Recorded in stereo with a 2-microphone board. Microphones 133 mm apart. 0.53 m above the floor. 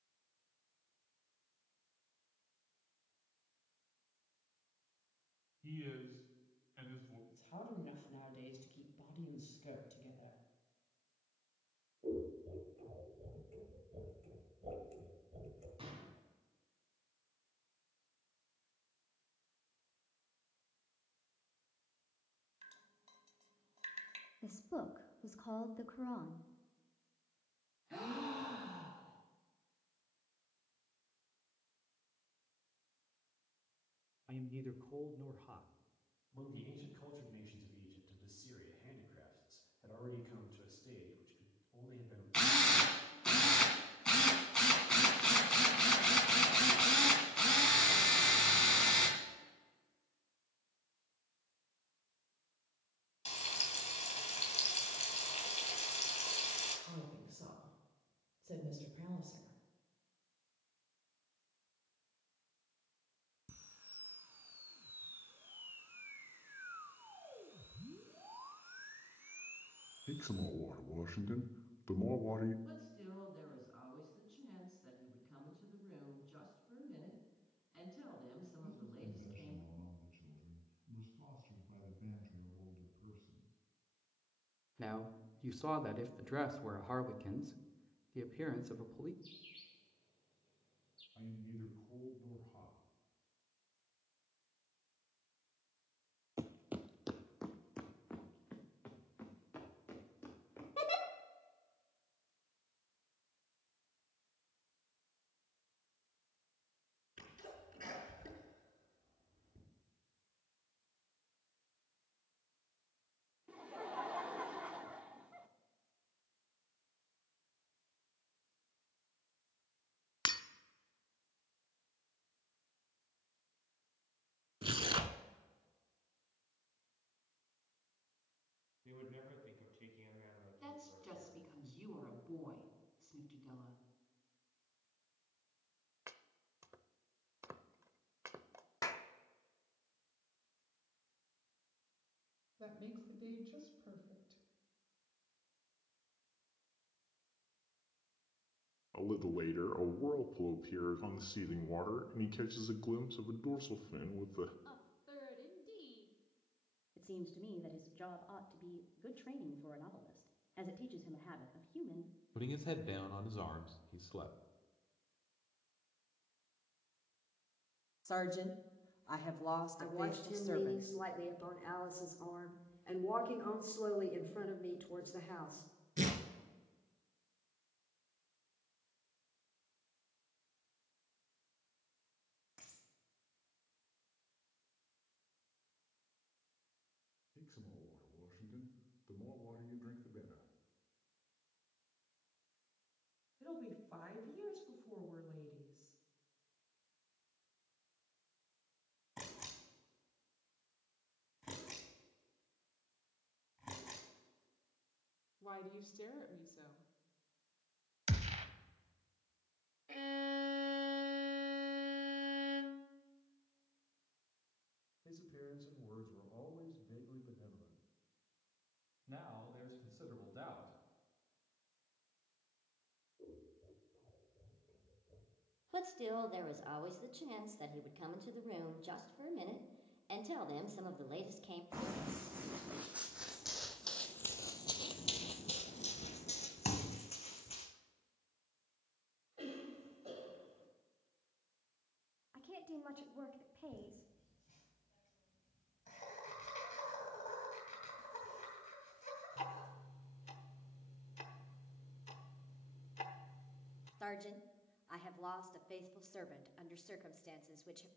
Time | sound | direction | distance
5.6 | a man speaking | 15° right (ahead or behind) | 3.5 m
7.3 | a woman speaking | 60° left (ahead or behind) | 3 m
12.0 | scissors | 55° right (ahead or behind) | 2 m
15.8 | a gunshot | 40° right (ahead or behind) | 3 m
22.6 | dripping | 55° right (ahead or behind) | 0.9 m
24.4 | a woman speaking | 20° left (ahead or behind) | 0.7 m
27.9 | a gasp | 5° right (ahead or behind) | 3.5 m
34.3 | a man speaking | 10° right (ahead or behind) | 1.1 m
36.3 | a man speaking | 25° left (ahead or behind) | 3 m
42.3 | a drill | 5° left (ahead or behind) | 2.5 m
53.2 | frying | 55° left (ahead or behind) | 2.5 m
56.9 | a woman speaking | 55° right (ahead or behind) | 2.5 m
63.5 | a camera shutter | 15° right (ahead or behind) | 1.0 m
70.1 | a man speaking | 20° left (ahead or behind) | 0.8 m
72.7 | a woman speaking | 5° right (ahead or behind) | 6 m
78.6 | a man speaking | 80° right | 6 m
84.8 | a man speaking | 5° right (ahead or behind) | 1.0 m
89.2 | a bird | 40° left (ahead or behind) | 3.5 m
91.2 | a man speaking | 30° left (ahead or behind) | 3.5 m
96.4 | footsteps | 25° right (ahead or behind) | 0.5 m
100.8 | a giggle | 50° left (ahead or behind) | 1.2 m
107.2 | a sneeze | 80° right | 5.5 m
113.5 | laughter | 10° right (ahead or behind) | 0.9 m
120.2 | breaking glass | 35° left (ahead or behind) | 0.5 m
124.6 | tearing paper | 40° right (ahead or behind) | 0.8 m
128.8 | a man speaking | 65° right (ahead or behind) | 3.5 m
130.6 | a woman speaking | centre (ahead or behind) | 5 m
136.1 | chopping | 20° right (ahead or behind) | 0.5 m
138.8 | a clap | 25° left (ahead or behind) | 0.7 m
142.6 | a woman speaking | 40° right (ahead or behind) | 2.5 m
148.9 | a man speaking | 35° left (ahead or behind) | 0.8 m
154.7 | a woman speaking | 30° left (ahead or behind) | 1.1 m
157.0 | a woman speaking | 10° left (ahead or behind) | 0.9 m
162.3 | a man speaking | 40° left (ahead or behind) | 0.9 m
168.1 | a woman speaking | 25° left (ahead or behind) | 0.9 m
169.8 | a woman speaking | 15° left (ahead or behind) | 1.7 m
176.0 | tearing paper | 70° right (ahead or behind) | 1.6 m
182.6 | a dropped coin | 5° right (ahead or behind) | 5 m
187.3 | a man speaking | 20° left (ahead or behind) | 1.7 m
193.4 | a woman speaking | 5° right (ahead or behind) | 3.5 m
199.2 | a camera shutter | centre (ahead or behind) | 6.5 m
205.4 | a woman speaking | 35° left (ahead or behind) | 1.0 m
208.1 | a gunshot | 55° right (ahead or behind) | 0.8 m
209.9 | a violin | 75° right (ahead or behind) | 0.7 m
215.1 | a man speaking | 35° left (ahead or behind) | 2 m
219.1 | a man speaking | 25° right (ahead or behind) | 3 m
223.2 | scissors | 25° left (ahead or behind) | 4.5 m
225.7 | a woman speaking | 45° right (ahead or behind) | 1.1 m
231.7 | running footsteps | 20° right (ahead or behind) | 2 m
236.7 | a thud | 75° left (ahead or behind) | 1.0 m
239.4 | a cough | 55° right (ahead or behind) | 3 m
242.3 | a woman speaking | 15° right (ahead or behind) | 1.1 m
243.7 | laughter | 70° left (ahead or behind) | 2.5 m
249.4 | ticking | 55° left (ahead or behind) | 1.1 m
254.0 | a woman speaking | 5° left (ahead or behind) | 1.1 m